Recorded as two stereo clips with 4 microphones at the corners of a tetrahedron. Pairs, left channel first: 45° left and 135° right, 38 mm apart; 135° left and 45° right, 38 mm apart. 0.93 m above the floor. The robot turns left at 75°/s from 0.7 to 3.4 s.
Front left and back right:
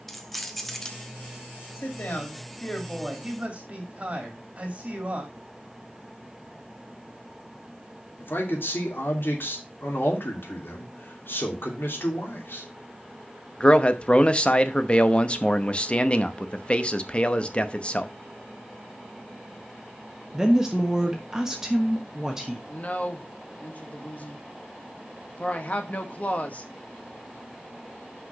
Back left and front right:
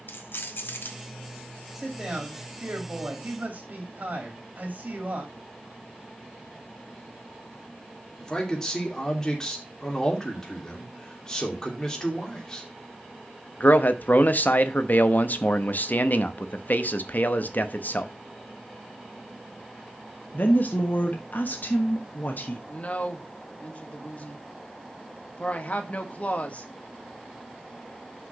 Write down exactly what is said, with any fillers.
Sit down, dear boy, you must be tired. I see you off. If I could see objects unaltered through them, so could Mister Wise. The girl had thrown aside her veil once more and was standing up with a face as pale as death itself. Then this lord asked him what he... No, answered the Woozy, for I have no claws.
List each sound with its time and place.
0.1 s keys jangling: 130° left, 1.1 m; by 1.0 s 110° left, 1.1 m
1.8 s a man speaking: 45° left, 2 m; by 5.3 s 80° right, 2 m
8.2 s a man speaking: 65° left, 2.5 m
13.6 s a man speaking: 105° left, 0.9 m
20.3 s a woman speaking: 155° left, 1.2 m
22.7 s a woman speaking: 95° left, 1.3 m